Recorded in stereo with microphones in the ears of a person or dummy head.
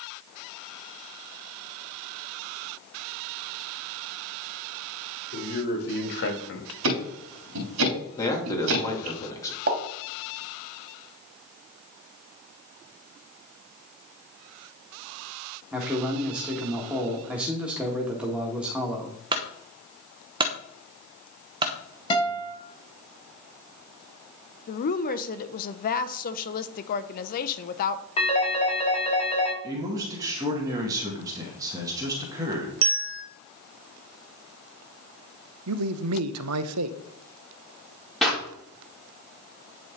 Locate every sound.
5.3 s a man speaking: 60° left (ahead or behind), 2.5 m; by 6.7 s 80° left, 1.9 m
6.8 s ticking: 75° right (ahead or behind), 3 m
8.2 s a man speaking: 25° left (ahead or behind), 2.5 m
9.7 s a pop: 50° right (ahead or behind), 2.5 m
15.7 s a man speaking: 10° right (ahead or behind), 1.5 m
19.3 s a clunk: 25° right (ahead or behind), 0.8 m
22.1 s a guitar: 35° left (ahead or behind), 4 m
24.7 s a woman speaking: 55° left (ahead or behind), 0.7 m
28.2 s a phone ringing: 40° left (ahead or behind), 2.5 m
29.6 s a man speaking: 15° right (ahead or behind), 1.8 m
32.8 s a bell: 30° right (ahead or behind), 1.1 m
35.7 s a man speaking: 85° right, 0.7 m
38.2 s a clap: 10° left (ahead or behind), 3 m